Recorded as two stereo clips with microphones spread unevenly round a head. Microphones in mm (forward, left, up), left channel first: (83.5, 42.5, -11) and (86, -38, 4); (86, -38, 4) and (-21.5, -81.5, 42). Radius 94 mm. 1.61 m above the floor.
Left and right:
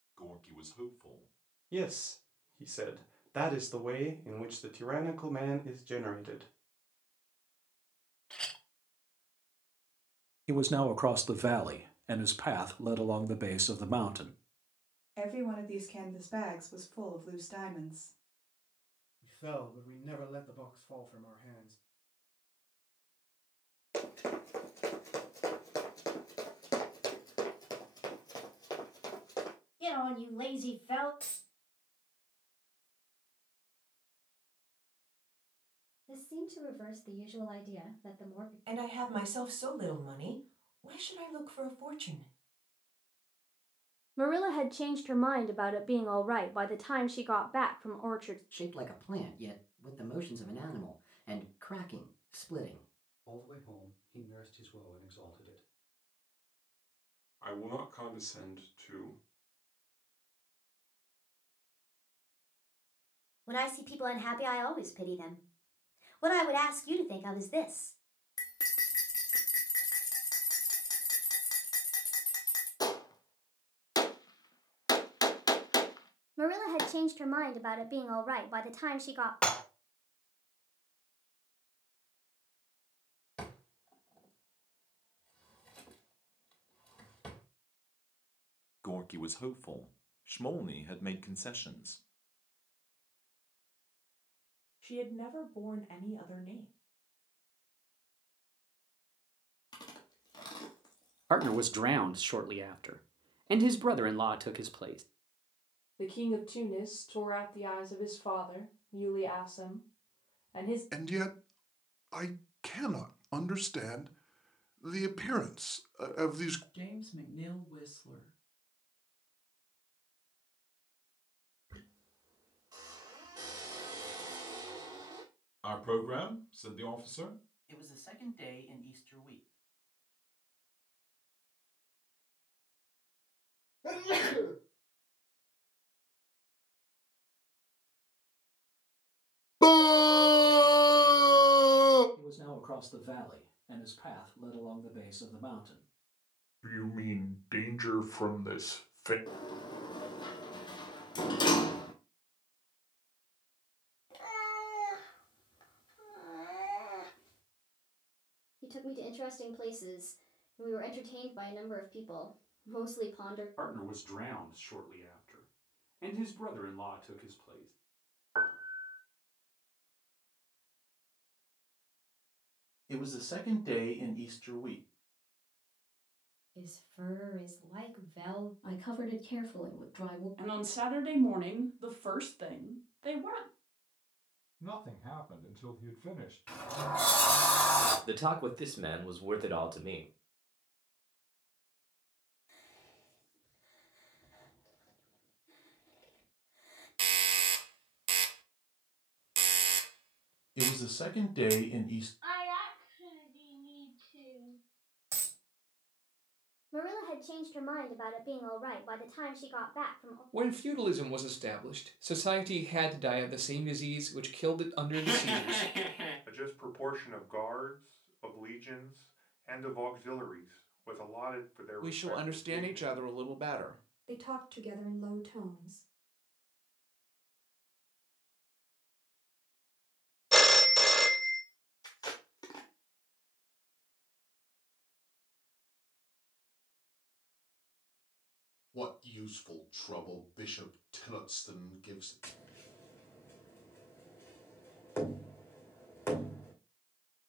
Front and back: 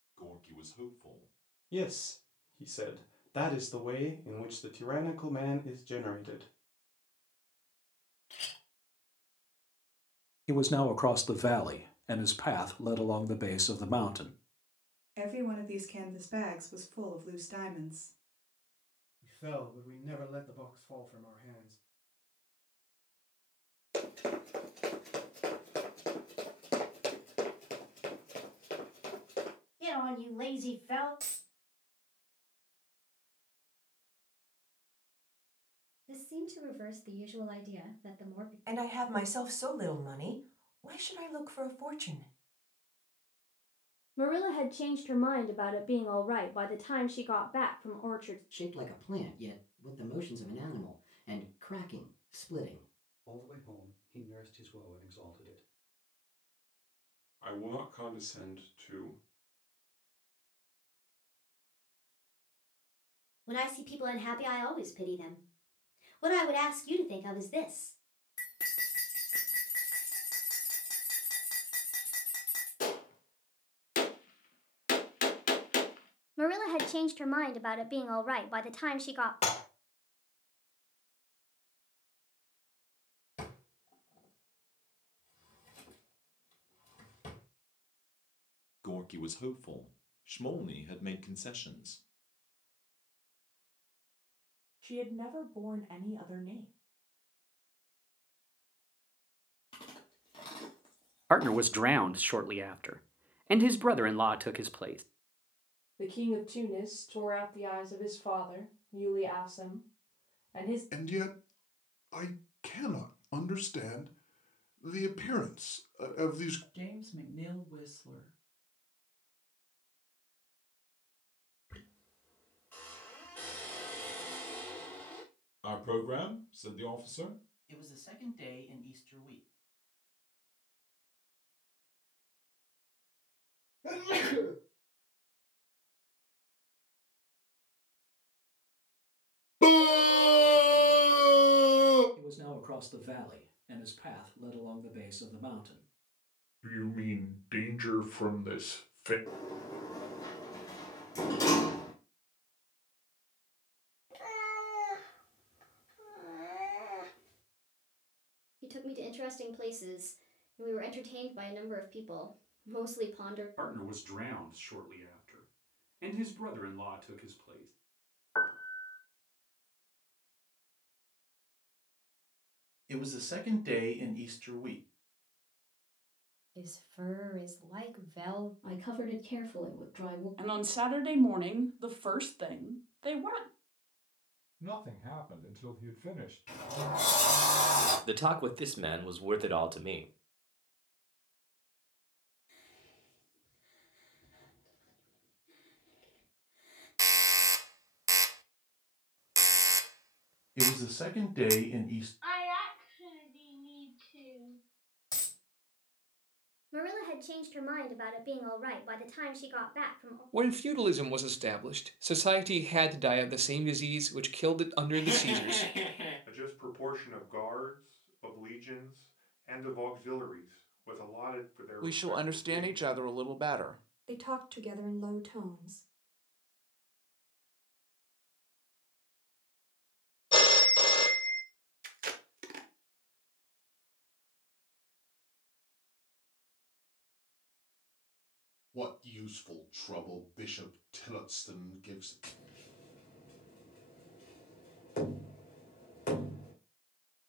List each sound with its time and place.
0.2 s a man speaking: 10° left, 3 m; by 1.3 s 20° left, 3.5 m
1.7 s a man speaking: 10° right, 1.3 m
8.3 s a clink: 5° left, 0.7 m
10.5 s a man speaking: 55° right, 0.6 m
15.2 s a woman speaking: straight behind, 2 m
19.2 s a man speaking: 90° left, 3 m
23.9 s running footsteps: 170° left, 2 m; by 29.6 s 50° left, 3 m
29.8 s a woman speaking: 80° left, 3.5 m
31.2 s a dropped coin: 170° left, 1.4 m
36.1 s a woman speaking: 175° left, 1.0 m
38.7 s a woman speaking: 90° right, 1.6 m
44.2 s a woman speaking: straight ahead, 0.6 m
48.5 s a man speaking: 25° left, 2.5 m
53.3 s a man speaking: 85° left, 3 m
57.4 s a man speaking: 40° left, 3 m
63.5 s a woman speaking: 30° left, 1.5 m
68.4 s cutlery clinking: 100° left, 0.8 m
72.8 s a gunshot: 45° left, 0.6 m
76.4 s a woman speaking: 80° right, 0.7 m
79.4 s dishes clattering: 5° left, 0.8 m
83.4 s a drawer: 10° left, 3 m
88.8 s a man speaking: 25° left, 0.7 m
94.8 s a woman speaking: 135° left, 1.4 m
99.7 s chewing: 90° left, 1.2 m
101.3 s a man speaking: 90° right, 0.5 m
106.0 s a woman speaking: 80° left, 0.9 m
110.9 s a man speaking: straight ahead, 1.0 m
116.7 s a woman speaking: 85° left, 3.5 m
121.7 s a squeak: 60° right, 2.5 m
125.6 s a man speaking: 15° left, 3.5 m
127.7 s a man speaking: 20° left, 3.5 m
133.8 s a sneeze: 70° left, 2 m
139.6 s a scream: 50° left, 0.6 m
142.2 s a man speaking: 160° left, 1.5 m
146.6 s a man speaking: 40° left, 1.2 m
149.3 s a sliding door: 105° left, 0.6 m
154.1 s a cat meowing: 85° left, 1.4 m
158.6 s a woman speaking: 160° left, 0.8 m
163.6 s a man speaking: 175° left, 1.8 m
168.3 s a piano: 45° right, 0.6 m
172.9 s a man speaking: 165° left, 1.4 m
176.6 s a woman speaking: 115° right, 1.4 m
178.6 s a woman speaking: 85° left, 2.5 m
180.4 s a woman speaking: 115° right, 1.0 m
184.6 s a man speaking: 175° left, 2 m
186.5 s a sliding door: 20° left, 3.5 m
188.1 s a man speaking: 130° right, 0.8 m
192.5 s whispering: 35° left, 3 m
197.0 s a doorbell: 85° right, 0.5 m
200.6 s a man speaking: 95° left, 0.7 m
202.2 s a child speaking: 80° right, 2 m
205.1 s a dropped coin: 45° right, 2.5 m
206.7 s a woman speaking: 165° left, 0.8 m
210.3 s a man speaking: 120° right, 0.7 m
214.9 s laughter: 5° left, 2 m
216.3 s a man speaking: 20° left, 3 m
221.8 s a woman speaking: 105° right, 0.6 m
224.1 s a woman speaking: 125° right, 1.2 m
230.3 s a phone ringing: 20° right, 0.5 m
231.8 s tape being pulled: 165° left, 0.5 m
238.7 s a man speaking: 85° left, 2.5 m
242.2 s tapping: 30° left, 2.5 m